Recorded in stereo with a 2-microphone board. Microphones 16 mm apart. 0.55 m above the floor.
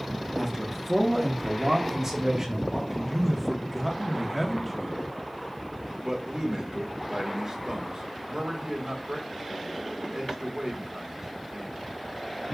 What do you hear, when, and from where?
0.4 s a man speaking: 5° right (ahead or behind), 0.9 m; by 2.8 s 45° right (ahead or behind), 1.8 m
2.9 s a man speaking: centre (ahead or behind), 0.8 m
6.0 s a man speaking: 55° right (ahead or behind), 1.3 m